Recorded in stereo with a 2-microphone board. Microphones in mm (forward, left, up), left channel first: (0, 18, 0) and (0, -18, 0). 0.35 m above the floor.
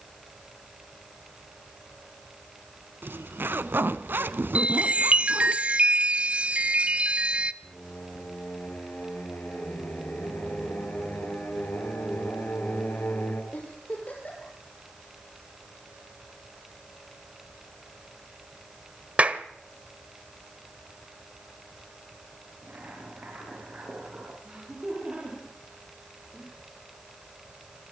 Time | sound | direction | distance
3.0 | a zipper | 80° right | 0.9 m
4.5 | a chime | 40° right (ahead or behind) | 0.8 m
7.6 | singing | 65° left (ahead or behind) | 3 m
13.5 | a giggle | 45° left (ahead or behind) | 7.5 m
19.2 | a clap | 40° right (ahead or behind) | 1.4 m
22.6 | boiling | 45° right (ahead or behind) | 8 m
24.4 | laughter | 20° right (ahead or behind) | 7.5 m